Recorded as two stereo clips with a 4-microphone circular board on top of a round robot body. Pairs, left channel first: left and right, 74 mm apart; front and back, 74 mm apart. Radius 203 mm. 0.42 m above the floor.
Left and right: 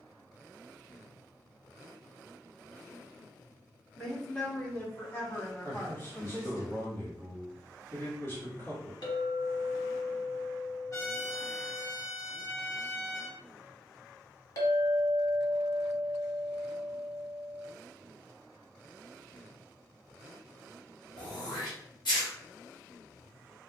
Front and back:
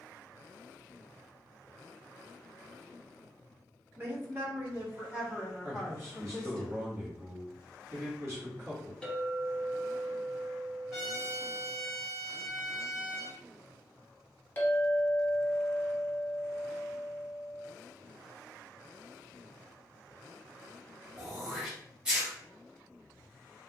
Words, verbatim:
May his memory live forever in our hearts. He's still a rendezvous, and it was her couple.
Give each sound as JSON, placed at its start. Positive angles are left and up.
{"t": 4.0, "sound": "a woman speaking", "azimuth_deg": 170, "distance_m": 1.6}
{"t": 5.6, "sound": "a man speaking", "azimuth_deg": 140, "distance_m": 1.6}
{"t": 9.0, "sound": "a clink", "azimuth_deg": 75, "distance_m": 1.7}
{"t": 10.9, "sound": "a trumpet", "azimuth_deg": 100, "distance_m": 1.4}
{"t": 14.6, "sound": "a clink", "azimuth_deg": 55, "distance_m": 1.0}
{"t": 21.2, "sound": "throat clearing", "azimuth_deg": 100, "distance_m": 0.6}